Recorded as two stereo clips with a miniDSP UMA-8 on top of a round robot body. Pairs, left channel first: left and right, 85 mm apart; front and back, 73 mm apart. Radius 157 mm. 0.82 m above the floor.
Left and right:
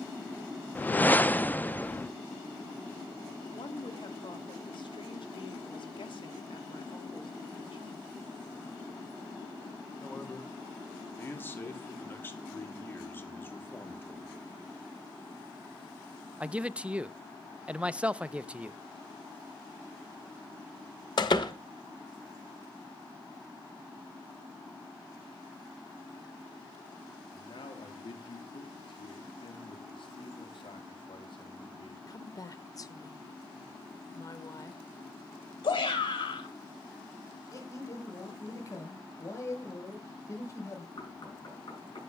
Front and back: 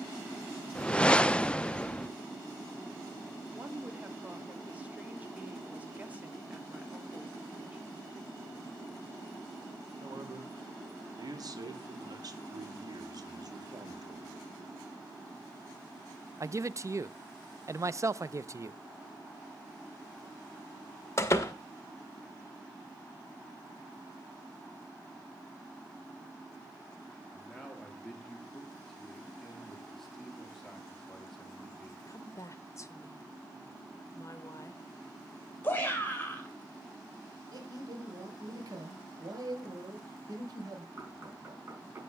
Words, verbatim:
One would have thought that this strange being was guessing at my uncle's intention. However, he is safe for the next three years in his reformatory. I give it to you, and myself I give to you. Why in the world didn't you have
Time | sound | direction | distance
0.8 | a whoosh | 55° left | 0.7 m
3.5 | a woman speaking | 110° left | 2.5 m
10.0 | a man speaking | 155° left | 2.5 m
16.4 | a man speaking | 160° right | 0.7 m
21.2 | a door slam | 55° left | 1.3 m
27.3 | a man speaking | 85° left | 3 m
32.1 | a woman speaking | 45° left | 1.3 m
35.6 | a shout | 65° left | 5.5 m
37.5 | a man speaking | 145° left | 4 m
41.0 | knocking | 125° left | 6.5 m